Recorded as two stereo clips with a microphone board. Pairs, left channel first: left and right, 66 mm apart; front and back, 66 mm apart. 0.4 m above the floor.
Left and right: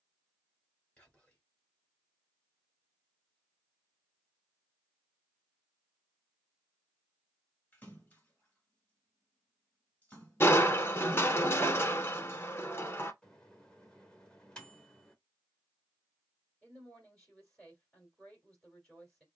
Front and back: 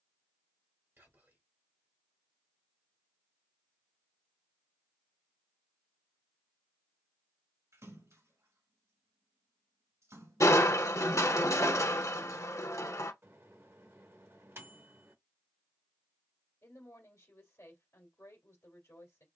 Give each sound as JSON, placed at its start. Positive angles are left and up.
{"t": 1.0, "sound": "whispering", "azimuth_deg": 155, "distance_m": 1.8}
{"t": 7.7, "sound": "a splash", "azimuth_deg": 155, "distance_m": 2.5}
{"t": 10.4, "sound": "crushing", "azimuth_deg": 35, "distance_m": 0.7}
{"t": 13.2, "sound": "a microwave", "azimuth_deg": 160, "distance_m": 0.8}
{"t": 16.6, "sound": "a woman speaking", "azimuth_deg": 10, "distance_m": 1.7}